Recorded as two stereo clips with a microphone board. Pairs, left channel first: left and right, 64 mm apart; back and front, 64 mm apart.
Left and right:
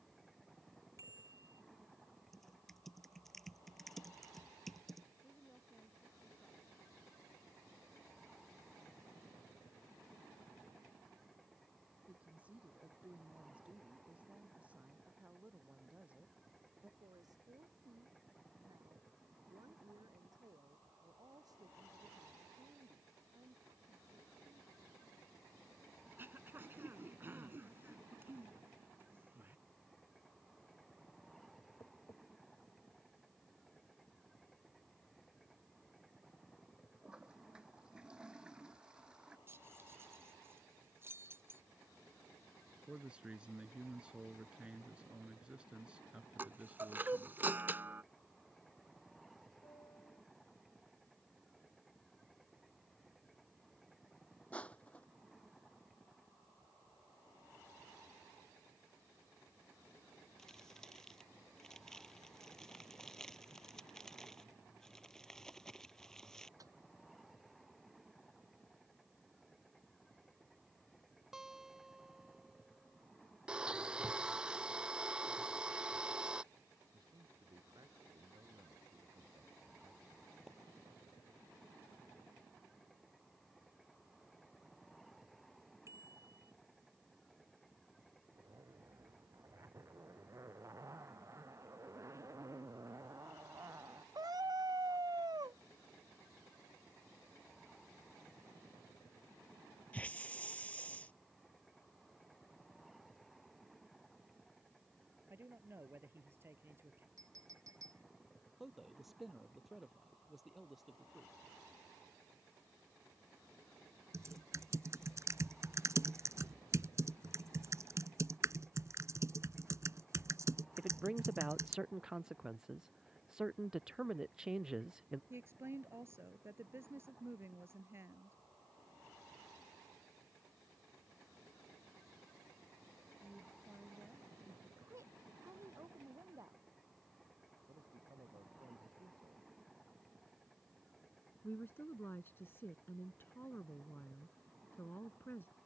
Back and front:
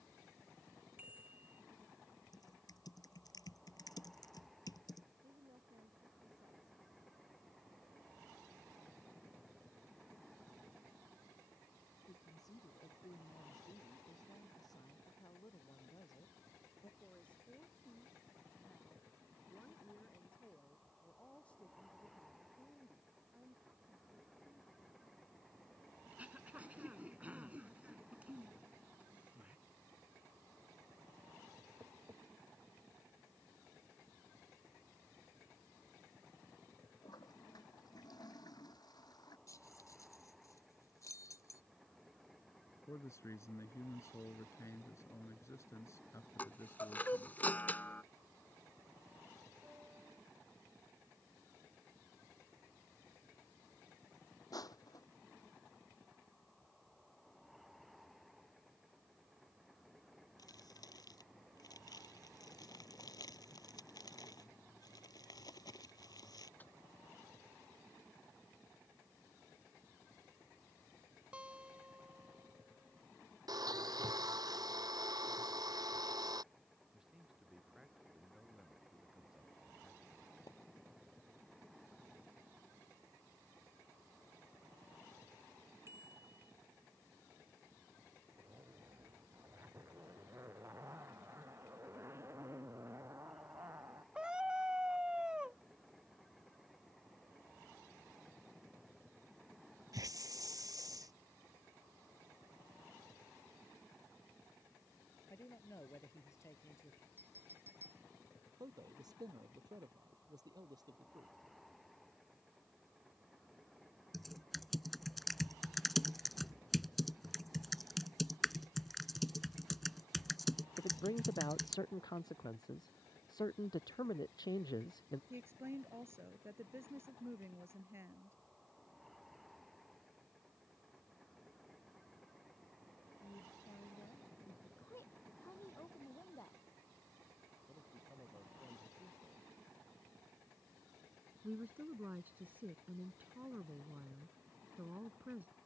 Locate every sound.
1.0 s a bicycle bell: 60° right
2.3 s typing on a keyboard: 175° left
5.2 s a woman speaking: 15° left
12.1 s a woman speaking: 160° right
17.0 s a woman speaking: 105° right
23.3 s a woman speaking: 65° right
26.1 s throat clearing: 55° right
31.8 s tapping: 45° left
37.0 s a toilet flushing: 170° right
39.5 s keys jangling: 140° right
42.9 s a man speaking: 160° right
46.4 s a chime: 130° right
49.6 s a piano: 70° left
54.5 s crushing: 160° left
60.4 s crumpling: 170° left
66.6 s a microwave: 115° right
71.3 s a guitar: 25° right
73.5 s a blender: 15° right
76.9 s a man speaking: 80° right
80.5 s a splash: 170° right
85.9 s a bicycle bell: 50° right
88.3 s a zipper: 50° right
94.2 s a scream: 75° right
99.9 s a hiss: 20° left
105.3 s a man speaking: 140° right
107.2 s a clink: 55° right
108.6 s a man speaking: 5° right
114.1 s typing on a keyboard: 90° right
120.8 s a man speaking: 170° right
125.3 s a woman speaking: 45° right
133.2 s a woman speaking: 165° right
134.8 s a woman speaking: 130° right
137.7 s a man speaking: 80° right
141.4 s a woman speaking: 50° left